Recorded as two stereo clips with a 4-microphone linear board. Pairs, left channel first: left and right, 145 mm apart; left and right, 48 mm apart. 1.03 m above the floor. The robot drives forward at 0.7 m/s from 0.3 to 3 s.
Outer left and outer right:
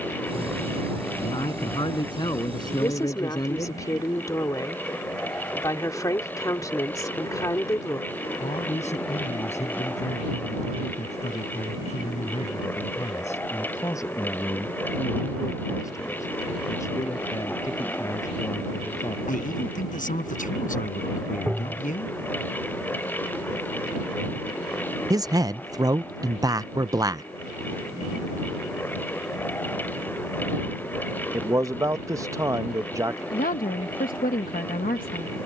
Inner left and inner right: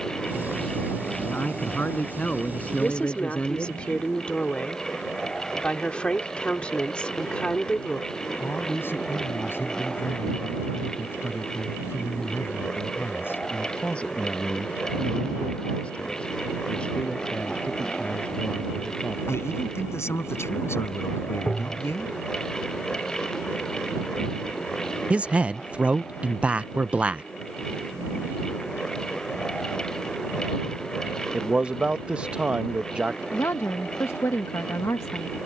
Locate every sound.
1.2 s a man speaking: 35° left (ahead or behind); by 3.8 s 30° left (ahead or behind)
2.8 s a woman speaking: 25° left (ahead or behind)
8.4 s a man speaking: 50° left (ahead or behind)
13.5 s a man speaking: 20° left (ahead or behind)
19.3 s a man speaking: 65° left (ahead or behind)
21.5 s tapping: 10° right (ahead or behind)
25.1 s a man speaking: 25° right (ahead or behind)
31.3 s a man speaking: 20° right (ahead or behind)
33.3 s a woman speaking: 70° left (ahead or behind)